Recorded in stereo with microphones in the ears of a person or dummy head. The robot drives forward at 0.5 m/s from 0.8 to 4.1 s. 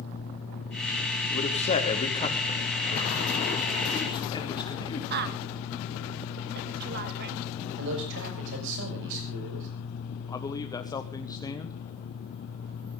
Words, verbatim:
It would upset every customer. Edward's computer. Ah. And those traffics had so many screws. I believe that's how things stand.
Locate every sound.
1.3 s a man speaking: 40° left (ahead or behind), 2.5 m; by 5.0 s 25° left (ahead or behind), 3.5 m
5.1 s a woman speaking: 55° right (ahead or behind), 2 m
7.8 s a man speaking: 65° right (ahead or behind), 6.5 m
10.3 s a man speaking: 20° left (ahead or behind), 1.2 m